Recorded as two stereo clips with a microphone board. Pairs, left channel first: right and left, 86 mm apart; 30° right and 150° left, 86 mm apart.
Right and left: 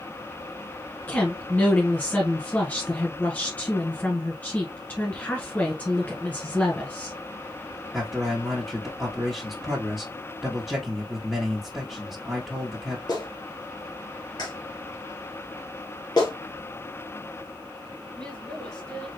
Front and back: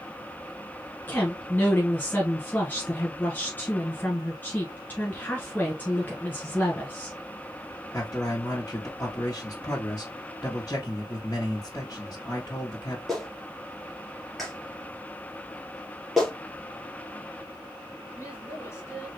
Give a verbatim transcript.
Kemp, noting the sudden flush that had rushed to and from her cheek, turned halfway to look at Missus Levis. After I monitored the operation's progress, double-checking it with many inspections, I told the captain... Miss Lewis still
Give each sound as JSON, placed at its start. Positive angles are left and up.
{"t": 1.1, "sound": "a woman speaking", "azimuth_deg": -50, "distance_m": 1.1}
{"t": 7.9, "sound": "a man speaking", "azimuth_deg": 0, "distance_m": 1.4}
{"t": 13.1, "sound": "a clap", "azimuth_deg": -120, "distance_m": 2.0}
{"t": 18.1, "sound": "a woman speaking", "azimuth_deg": -15, "distance_m": 1.8}